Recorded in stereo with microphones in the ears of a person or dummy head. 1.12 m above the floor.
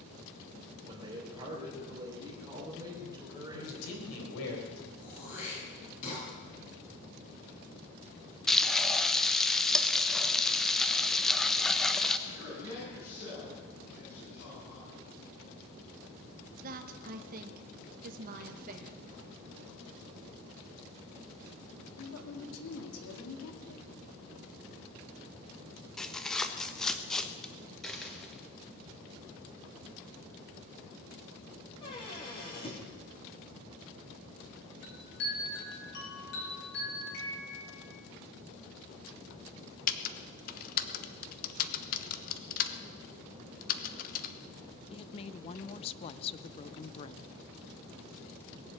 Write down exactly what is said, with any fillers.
When they harvested the lady, he called the maiden to her aid. Timpani aware. You're a man yourself, answered Tom. That, I think, is my affair. And what will you do, my dear, when you get there? He had made one more splice of the broken bread.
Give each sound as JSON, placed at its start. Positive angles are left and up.
{"t": 0.8, "sound": "a man speaking", "side_deg": -20, "distance_m": 3.0}
{"t": 3.5, "sound": "a man speaking", "side_deg": 80, "distance_m": 4.5}
{"t": 5.0, "sound": "throat clearing", "side_deg": 40, "distance_m": 7.5}
{"t": 8.5, "sound": "frying", "side_deg": 0, "distance_m": 0.9}
{"t": 12.3, "sound": "a man speaking", "side_deg": 50, "distance_m": 9.0}
{"t": 16.6, "sound": "a woman speaking", "side_deg": -50, "distance_m": 1.0}
{"t": 22.0, "sound": "a woman speaking", "side_deg": 80, "distance_m": 2.5}
{"t": 26.0, "sound": "tearing paper", "side_deg": 0, "distance_m": 1.1}
{"t": 27.8, "sound": "a dropped coin", "side_deg": 5, "distance_m": 2.5}
{"t": 31.8, "sound": "a squeak", "side_deg": 30, "distance_m": 3.5}
{"t": 34.8, "sound": "a chime", "side_deg": 60, "distance_m": 4.0}
{"t": 39.9, "sound": "typing on a keyboard", "side_deg": 45, "distance_m": 1.2}
{"t": 44.9, "sound": "a woman speaking", "side_deg": 30, "distance_m": 0.5}